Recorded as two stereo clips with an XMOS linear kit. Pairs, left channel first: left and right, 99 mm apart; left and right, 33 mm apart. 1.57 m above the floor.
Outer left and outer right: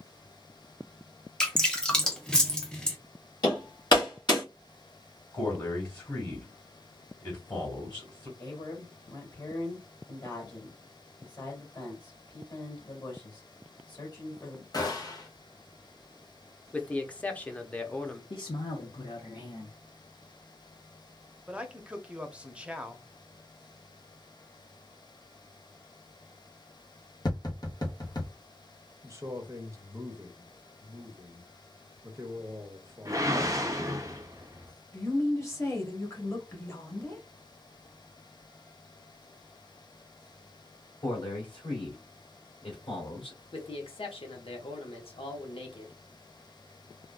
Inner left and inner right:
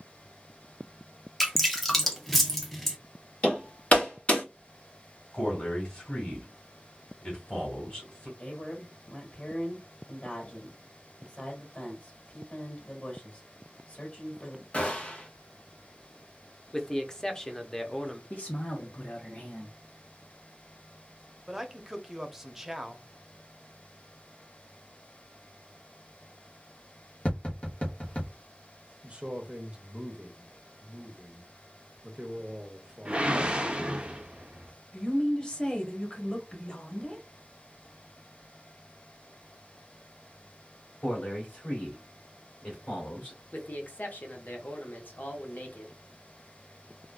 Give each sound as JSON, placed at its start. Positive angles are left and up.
{"t": 1.4, "sound": "dripping", "side_deg": 5, "distance_m": 0.7}
{"t": 3.4, "sound": "hammering", "side_deg": 45, "distance_m": 1.9}
{"t": 5.3, "sound": "a man speaking", "side_deg": 40, "distance_m": 2.0}
{"t": 8.4, "sound": "a man speaking", "side_deg": 45, "distance_m": 2.0}
{"t": 14.7, "sound": "a gunshot", "side_deg": 40, "distance_m": 0.9}
{"t": 16.7, "sound": "a man speaking", "side_deg": 15, "distance_m": 0.7}
{"t": 18.3, "sound": "a man speaking", "side_deg": 60, "distance_m": 0.8}
{"t": 21.5, "sound": "a man speaking", "side_deg": -10, "distance_m": 0.7}
{"t": 27.2, "sound": "tapping", "side_deg": 45, "distance_m": 1.0}
{"t": 29.0, "sound": "a man speaking", "side_deg": -30, "distance_m": 0.9}
{"t": 33.0, "sound": "a whoosh", "side_deg": -35, "distance_m": 0.7}
{"t": 34.9, "sound": "a woman speaking", "side_deg": 30, "distance_m": 1.2}
{"t": 41.0, "sound": "a man speaking", "side_deg": 65, "distance_m": 2.0}
{"t": 43.5, "sound": "a man speaking", "side_deg": 75, "distance_m": 0.8}